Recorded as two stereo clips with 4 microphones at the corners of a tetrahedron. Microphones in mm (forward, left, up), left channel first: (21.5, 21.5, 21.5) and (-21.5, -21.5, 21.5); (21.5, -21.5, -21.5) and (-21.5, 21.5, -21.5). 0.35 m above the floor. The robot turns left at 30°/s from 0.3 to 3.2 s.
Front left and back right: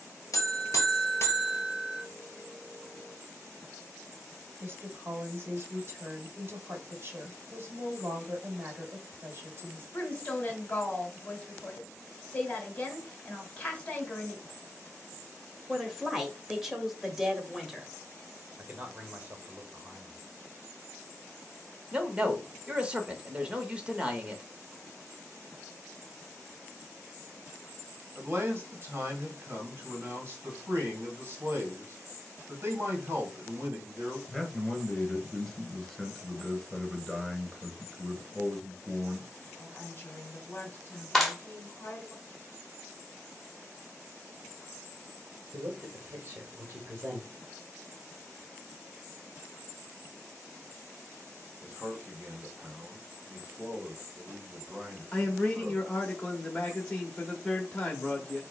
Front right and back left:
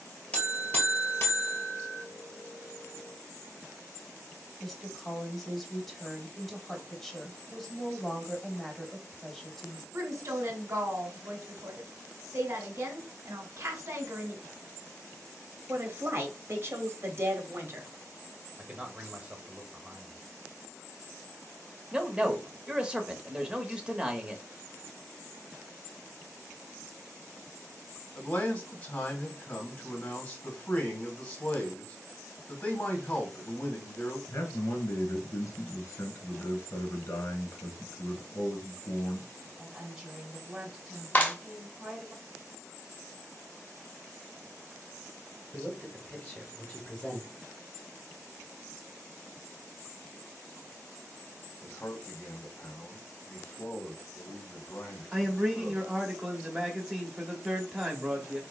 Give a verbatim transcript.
Mister Collins's return into Hertfordshire was no longer a matter of pleasure to him. Brimstone and gall, voice reported. Say that again, and I'll cast anchor in you. For their flight, they chose the dead of winter. I could not bring myself to look behind me. No, no, you're a serpent, and there's no use denying it. At last the time had come to announce the freeing of the slaves, that they might help in winning their... It happened one day that Vincent was sent to the bedside of a dying peasant who had always borne. On entering the Blankton Bay, he inquired about... He looked at the picture which he presented. His heart began to pound, and he swallowed to relieve the dryness. I am reading your article in the magazine for the third time, Rodgett.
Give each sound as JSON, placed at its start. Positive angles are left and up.
{"t": 0.3, "sound": "a buzzer", "azimuth_deg": 25, "distance_m": 1.7}
{"t": 4.6, "sound": "a woman speaking", "azimuth_deg": -130, "distance_m": 1.4}
{"t": 9.9, "sound": "a woman speaking", "azimuth_deg": 110, "distance_m": 2.0}
{"t": 15.7, "sound": "a woman speaking", "azimuth_deg": 140, "distance_m": 1.4}
{"t": 18.6, "sound": "a man speaking", "azimuth_deg": -175, "distance_m": 1.3}
{"t": 21.9, "sound": "a man speaking", "azimuth_deg": -175, "distance_m": 0.9}
{"t": 28.1, "sound": "a man speaking", "azimuth_deg": -100, "distance_m": 2.0}
{"t": 34.3, "sound": "a man speaking", "azimuth_deg": -40, "distance_m": 1.9}
{"t": 39.6, "sound": "a woman speaking", "azimuth_deg": 65, "distance_m": 1.4}
{"t": 41.1, "sound": "a clap", "azimuth_deg": -45, "distance_m": 1.1}
{"t": 45.5, "sound": "a man speaking", "azimuth_deg": -110, "distance_m": 1.4}
{"t": 51.6, "sound": "a man speaking", "azimuth_deg": -80, "distance_m": 2.0}
{"t": 55.1, "sound": "a man speaking", "azimuth_deg": 90, "distance_m": 1.1}